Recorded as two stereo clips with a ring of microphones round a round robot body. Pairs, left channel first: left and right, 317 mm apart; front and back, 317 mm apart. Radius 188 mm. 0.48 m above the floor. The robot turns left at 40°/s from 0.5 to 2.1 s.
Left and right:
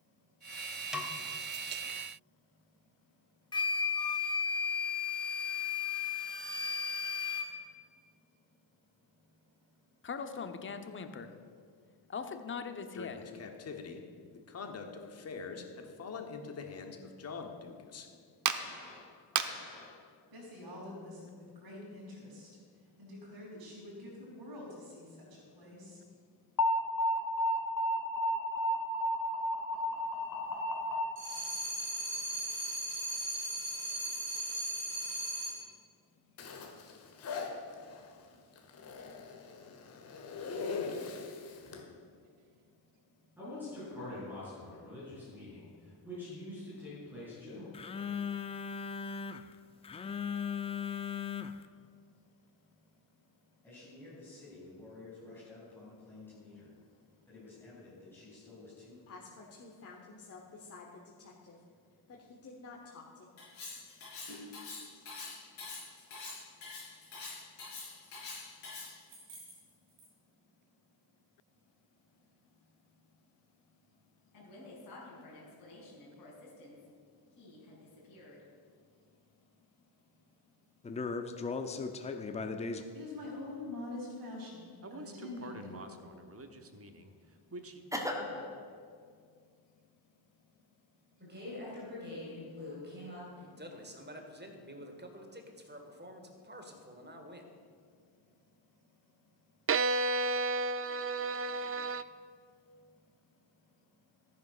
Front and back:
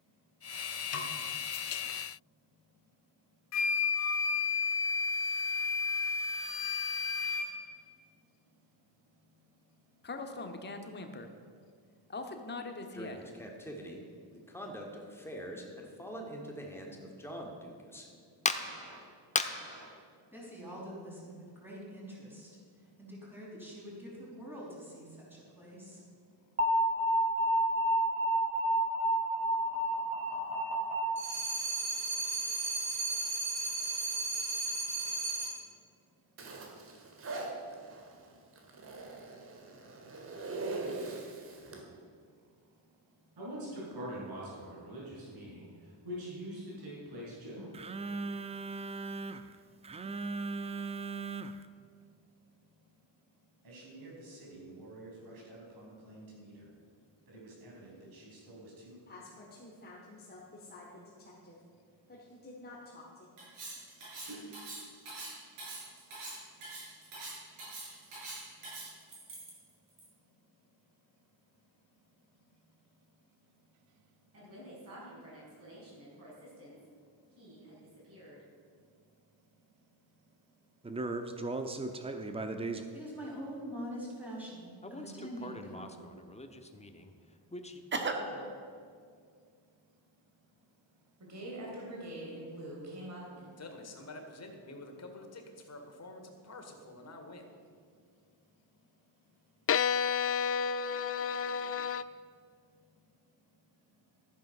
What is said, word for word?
Colonel Stone began to whimper. Elphick nodded his During head. During his captivity, the conduct of affairs had fallen into the hands of John Dukas. Bessie Alden listened with great interest and declared that she would give the world to see such a place. Which used to take place generally. As she neared the city, warriors rushed out upon the plain to meet her, but it was evident that she still was too. Passepartout found himself beside the detective, but he did not talk to him. The nerves, drawn so tightly by the day's... It is my own modest fashion. I once took part in Moscow in a religious meeting, which... Brigade after brigade in blue came up and... Suddenly somebody presented me with a couple of tickets for a performance of Parsifal, and I went.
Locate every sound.
0.9 s a snare drum: straight ahead, 1.5 m; by 1.2 s 10° right, 1.5 m
3.5 s a flute: 15° left, 1.5 m
10.0 s a man speaking: 50° left, 1.1 m
12.9 s a man speaking: 80° left, 1.6 m
18.4 s a clap: 65° right, 1.0 m
20.3 s a woman speaking: 95° right, 4.5 m
26.6 s an alarm: 115° left, 3 m
31.1 s a bell: 145° right, 6 m
36.4 s a zipper: 130° left, 1.7 m
43.4 s a man speaking: 175° right, 6 m
47.7 s a phone buzzing: 135° left, 0.5 m
53.6 s a man speaking: 175° left, 5.5 m
59.1 s a woman speaking: 55° left, 1.5 m
63.4 s cutlery clinking: 140° left, 6.5 m
69.0 s keys jangling: 135° right, 3.5 m
74.3 s a woman speaking: 130° left, 5 m
80.8 s a man speaking: 130° left, 0.7 m
82.9 s a woman speaking: 95° right, 4.5 m
84.8 s a man speaking: 65° right, 1.1 m
87.9 s a cough: 165° right, 1.5 m
91.2 s a woman speaking: 150° right, 3.5 m
93.6 s a man speaking: 35° right, 1.8 m
99.7 s a violin: 45° right, 0.5 m